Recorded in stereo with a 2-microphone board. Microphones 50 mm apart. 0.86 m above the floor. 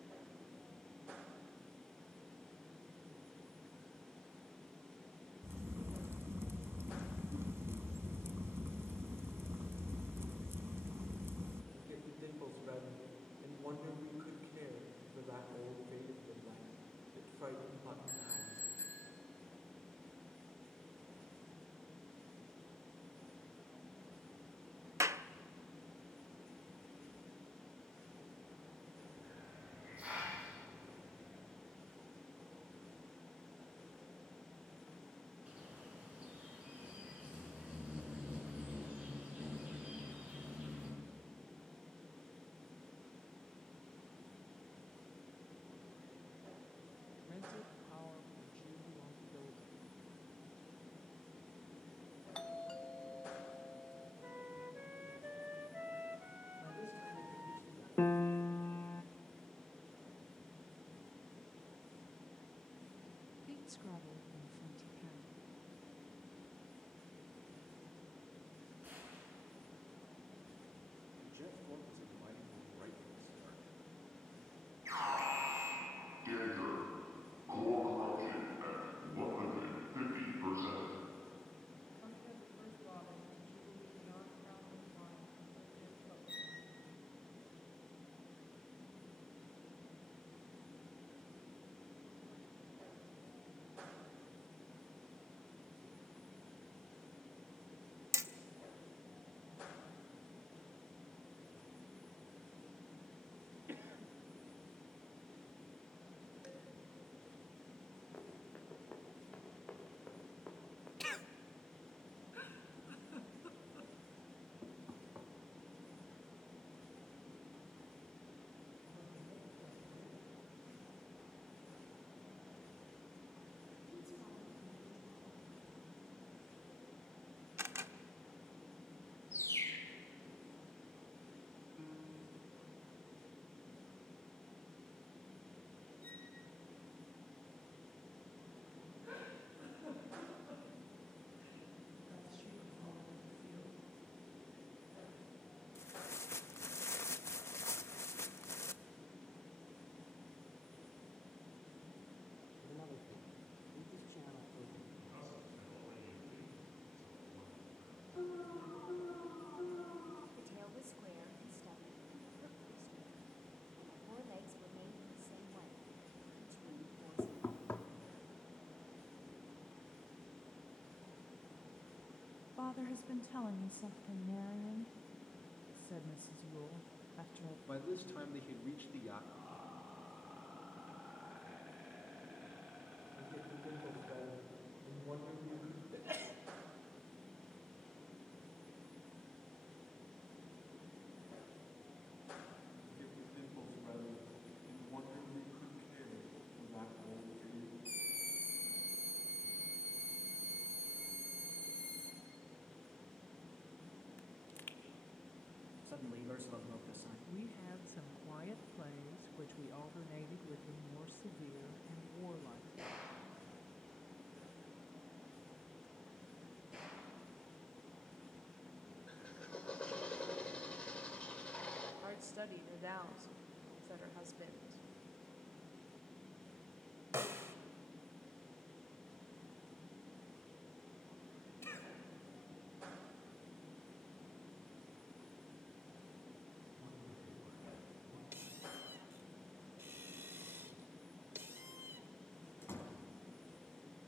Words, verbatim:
Get the dimples ready and wonder we could care for that old faded midnight that frightened button hours. Mental power from Judy on the building. Now this kind of thing used to be Pink Scrabble in Flinty Pen. Jeff Thorpe was invited to write from the start. Danger. Core corruption at one hundred fifty percent. Under the first law that Julie did not count on one vote. Father has been telling me something, Marion, said Missus Yule, after I... By this time they had reached the yacht. I get the dimples better and wonder if you could... Get the dimples better and wonder if you could care for that old faded. Suddenly, Ursula broke the sign. We had some quiet plays, which we alternated with the more severe and warlike. Hard study, no doubt, said her husband.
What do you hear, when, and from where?
5.4 s a crack: 55° right (ahead or behind), 1.2 m
11.7 s a man speaking: 60° right (ahead or behind), 3.5 m
18.1 s a bicycle bell: 65° left (ahead or behind), 4.5 m
25.0 s a clap: 75° right (ahead or behind), 0.5 m
29.2 s a hiss: 30° right (ahead or behind), 9.5 m
35.5 s a bird: 25° right (ahead or behind), 7.5 m
47.1 s a woman speaking: 20° left (ahead or behind), 1.0 m
52.4 s a doorbell: 15° left (ahead or behind), 0.9 m
54.2 s a flute: 35° right (ahead or behind), 0.7 m
56.6 s a man speaking: 60° left (ahead or behind), 3.5 m
58.0 s a piano: 50° left (ahead or behind), 0.6 m
63.5 s a woman speaking: 5° left (ahead or behind), 0.8 m
68.8 s a gunshot: 40° right (ahead or behind), 8.5 m
71.2 s a man speaking: 65° right (ahead or behind), 2.5 m
74.8 s an alarm: 85° right, 8 m
81.8 s a woman speaking: 45° left (ahead or behind), 3.5 m
86.3 s a violin: 20° right (ahead or behind), 2 m
98.1 s hammering: 80° right, 0.8 m
103.7 s a cough: 50° right (ahead or behind), 1.2 m
106.4 s dishes clattering: 15° right (ahead or behind), 4 m
108.1 s running footsteps: 30° left (ahead or behind), 4.5 m; by 110.9 s 15° left (ahead or behind), 3 m
111.0 s a cough: 5° left (ahead or behind), 0.7 m
112.3 s a giggle: 45° left (ahead or behind), 1.6 m
114.6 s knocking: 45° right (ahead or behind), 1.4 m
118.8 s a man speaking: 60° right (ahead or behind), 4.5 m
123.9 s a woman speaking: 10° right (ahead or behind), 8 m
127.6 s a camera shutter: 60° right (ahead or behind), 0.7 m
129.3 s a bird: 70° left (ahead or behind), 2.5 m
131.8 s a piano: 15° right (ahead or behind), 1.2 m
136.0 s a violin: 35° left (ahead or behind), 6 m
139.0 s a giggle: 30° right (ahead or behind), 8 m
142.1 s a woman speaking: 15° right (ahead or behind), 9 m
145.8 s tearing paper: 60° left (ahead or behind), 0.7 m
152.6 s a man speaking: 70° left (ahead or behind), 2.0 m
155.0 s a man speaking: 85° right, 9 m
158.2 s an alarm: 85° left, 1.7 m
160.4 s a woman speaking: 60° right (ahead or behind), 1.5 m
167.2 s knocking: 45° left (ahead or behind), 0.9 m
172.6 s a woman speaking: 30° left (ahead or behind), 0.6 m
177.7 s a man speaking: 35° left (ahead or behind), 1.3 m
179.3 s a rattle: 30° right (ahead or behind), 10 m
183.2 s a man speaking: 65° right (ahead or behind), 3.5 m
185.9 s a sneeze: 55° right (ahead or behind), 1.8 m
192.8 s a man speaking: 45° left (ahead or behind), 5 m
197.8 s a scream: 60° right (ahead or behind), 1.1 m
204.2 s a pop: 50° left (ahead or behind), 1.0 m
205.8 s a man speaking: 50° right (ahead or behind), 2.0 m
207.3 s a woman speaking: 40° left (ahead or behind), 0.9 m
212.8 s a gunshot: 15° right (ahead or behind), 4.5 m
219.1 s a drill: 20° left (ahead or behind), 3 m
222.0 s a woman speaking: 75° right (ahead or behind), 1.1 m
227.1 s a snare drum: 65° right (ahead or behind), 1.3 m
231.6 s a cough: 55° left (ahead or behind), 3.5 m
236.8 s a man speaking: 85° right, 7 m
238.3 s a squeak: 50° right (ahead or behind), 0.8 m
242.6 s a door slam: 50° left (ahead or behind), 4.5 m